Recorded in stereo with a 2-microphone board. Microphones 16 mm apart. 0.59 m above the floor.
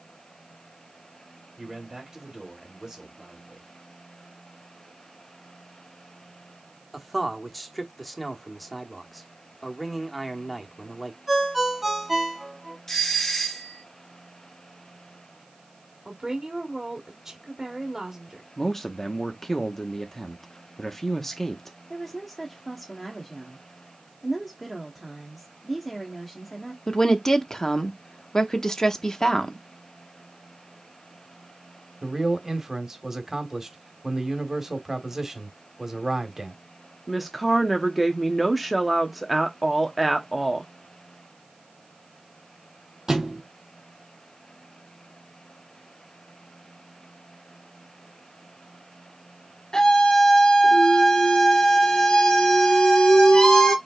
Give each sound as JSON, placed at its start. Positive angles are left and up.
{"t": 1.6, "sound": "a man speaking", "side_deg": -35, "distance_m": 2.5}
{"t": 6.9, "sound": "a man speaking", "side_deg": 0, "distance_m": 1.0}
{"t": 11.3, "sound": "a ringtone", "side_deg": -10, "distance_m": 1.6}
{"t": 12.9, "sound": "a doorbell", "side_deg": 25, "distance_m": 1.4}
{"t": 16.1, "sound": "a woman speaking", "side_deg": -30, "distance_m": 1.3}
{"t": 18.6, "sound": "a man speaking", "side_deg": 20, "distance_m": 0.9}
{"t": 21.9, "sound": "a woman speaking", "side_deg": 5, "distance_m": 1.0}
{"t": 26.9, "sound": "a woman speaking", "side_deg": 40, "distance_m": 0.7}
{"t": 32.0, "sound": "a man speaking", "side_deg": -30, "distance_m": 1.2}
{"t": 37.1, "sound": "a woman speaking", "side_deg": -5, "distance_m": 0.7}
{"t": 43.1, "sound": "a thud", "side_deg": -35, "distance_m": 1.1}
{"t": 49.7, "sound": "a scream", "side_deg": 50, "distance_m": 1.9}